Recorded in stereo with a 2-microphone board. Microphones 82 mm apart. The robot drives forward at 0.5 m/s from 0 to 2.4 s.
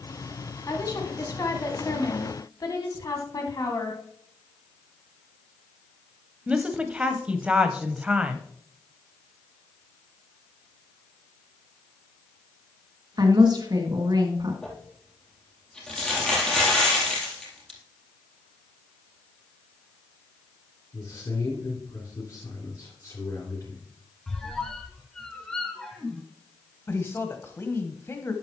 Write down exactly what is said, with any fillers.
I wish I could describe that sermon, but it is past my power. Missus McCaskey dodged in time. I'm most afraid it will rain, Papa. The same impressive silence surrounded me. But he saw the clinging finger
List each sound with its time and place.
0.7 s a woman speaking: 45° left (ahead or behind), 2 m; by 4.0 s 50° left (ahead or behind), 2.0 m
6.5 s a woman speaking: 15° right (ahead or behind), 0.9 m
13.2 s a woman speaking: 60° right (ahead or behind), 2 m
14.6 s crumpling: 10° left (ahead or behind), 2.5 m
20.9 s a man speaking: 45° left (ahead or behind), 3.5 m
24.3 s a squeak: 10° left (ahead or behind), 1.8 m
26.9 s a woman speaking: 30° left (ahead or behind), 1.1 m